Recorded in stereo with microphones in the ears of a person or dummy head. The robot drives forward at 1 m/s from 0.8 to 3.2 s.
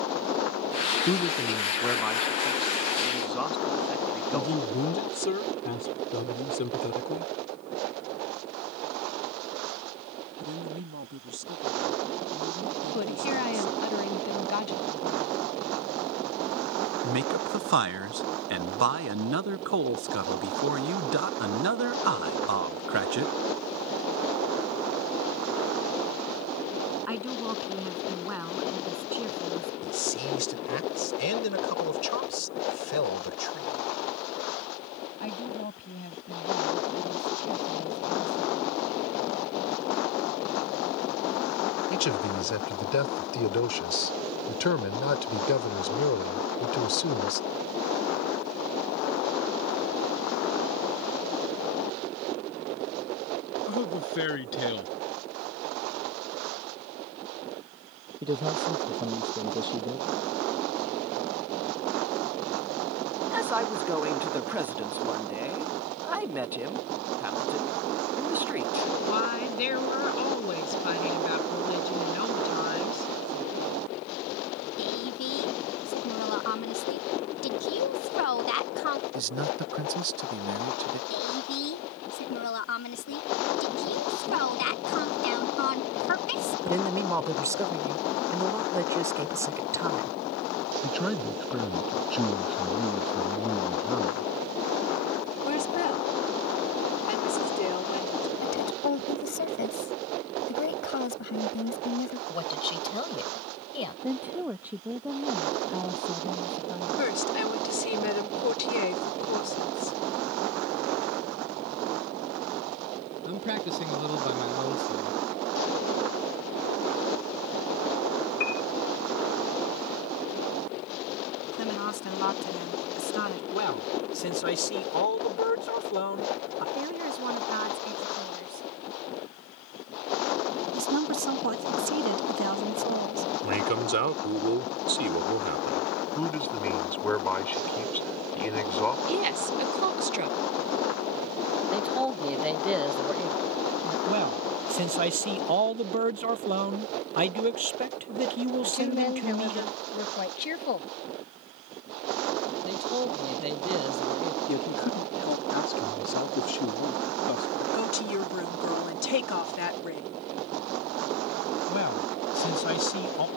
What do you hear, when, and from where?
1.1 s a man speaking: 30° left (ahead or behind); by 4.5 s 5° left (ahead or behind)
4.3 s a man speaking: 50° left (ahead or behind)
10.4 s a woman speaking: 65° right (ahead or behind)
12.9 s a woman speaking: 60° left (ahead or behind)
17.0 s a man speaking: 70° right (ahead or behind)
27.1 s a woman speaking: 5° right (ahead or behind)
29.8 s a man speaking: 90° left
35.2 s a woman speaking: 45° left (ahead or behind)
41.9 s a man speaking: 85° left
53.7 s a man speaking: 70° left (ahead or behind)
58.2 s a man speaking: 20° right (ahead or behind)
63.3 s a man speaking: 5° right (ahead or behind)
69.0 s a woman speaking: 45° left (ahead or behind)
74.8 s a woman speaking: 80° left
79.1 s a man speaking: 65° right (ahead or behind)
81.1 s a woman speaking: 85° left
86.6 s a woman speaking: 10° right (ahead or behind)
90.8 s a man speaking: centre (ahead or behind)
95.4 s a woman speaking: 50° left (ahead or behind)
98.4 s a woman speaking: 65° left (ahead or behind)
102.3 s a woman speaking: 25° left (ahead or behind)
104.0 s a woman speaking: 5° right (ahead or behind)
107.0 s a woman speaking: 70° left (ahead or behind)
113.2 s a man speaking: 45° right (ahead or behind)
118.4 s a piano: 55° left (ahead or behind)
121.5 s a woman speaking: 80° left
123.5 s a man speaking: 80° left
126.8 s a woman speaking: 45° right (ahead or behind)
130.7 s a woman speaking: 75° right (ahead or behind)
133.4 s a man speaking: 50° right (ahead or behind)
136.2 s a man speaking: 15° left (ahead or behind)
139.1 s a woman speaking: 45° right (ahead or behind)
141.7 s a man speaking: 10° right (ahead or behind)
144.1 s a man speaking: 40° right (ahead or behind)
148.6 s a woman speaking: 50° left (ahead or behind)
152.7 s a man speaking: 40° right (ahead or behind)
154.5 s a man speaking: 85° left
157.7 s a woman speaking: 70° left (ahead or behind)
161.7 s a man speaking: 85° left